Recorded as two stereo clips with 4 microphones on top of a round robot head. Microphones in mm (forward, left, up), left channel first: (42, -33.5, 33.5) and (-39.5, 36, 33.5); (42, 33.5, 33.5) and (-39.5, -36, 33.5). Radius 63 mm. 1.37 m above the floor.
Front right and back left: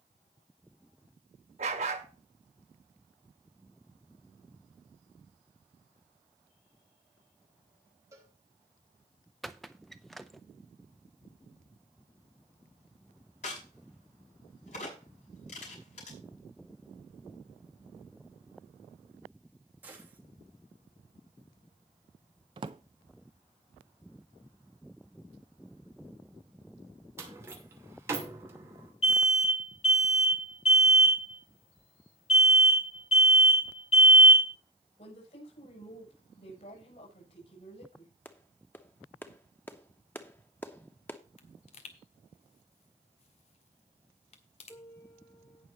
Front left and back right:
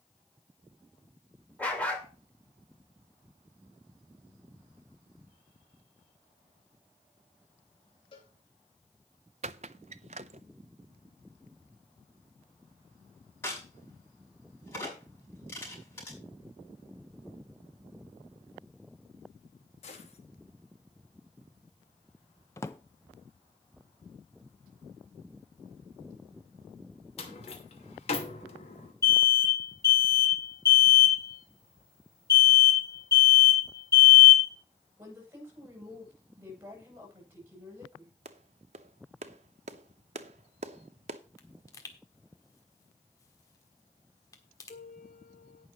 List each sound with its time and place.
1.6 s a dog barking: 120° left, 2 m
8.1 s a cowbell: 75° left, 3 m
9.4 s a squeak: 130° right, 0.5 m
13.4 s a crack: 25° right, 6 m
19.8 s a gunshot: 65° left, 3 m
22.6 s a drawer: 100° left, 0.6 m
27.2 s a door slam: 70° left, 2.5 m
29.0 s an alarm: 20° right, 4.5 m
35.0 s a woman speaking: 65° right, 7.5 m
38.2 s a clap: 115° right, 1.1 m
41.4 s a pop: 15° right, 1.5 m
44.7 s a piano: 30° left, 2.5 m